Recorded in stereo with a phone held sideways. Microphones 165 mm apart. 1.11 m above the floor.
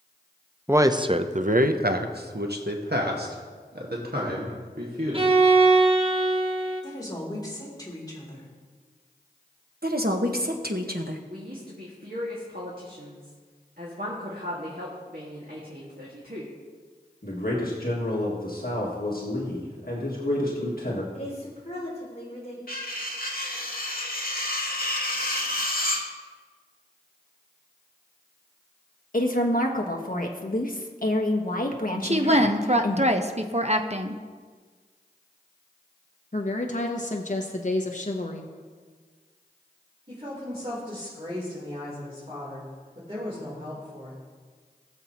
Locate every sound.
0.7 s a man speaking: 10° right (ahead or behind), 0.6 m; by 5.3 s 70° right (ahead or behind), 2 m
5.1 s a violin: 35° right (ahead or behind), 0.8 m
6.8 s a woman speaking: 25° left (ahead or behind), 3 m
9.8 s a woman speaking: 70° right (ahead or behind), 1.2 m
11.3 s a woman speaking: 65° right (ahead or behind), 1.9 m
17.2 s a man speaking: 65° left (ahead or behind), 1.8 m
21.1 s a woman speaking: 45° left (ahead or behind), 5 m
22.7 s cutlery clinking: 65° left (ahead or behind), 1.4 m
29.1 s a woman speaking: 60° left (ahead or behind), 1.3 m
32.0 s a woman speaking: 45° right (ahead or behind), 0.7 m
36.3 s a woman speaking: 50° left (ahead or behind), 0.8 m
40.1 s a woman speaking: 40° right (ahead or behind), 3.5 m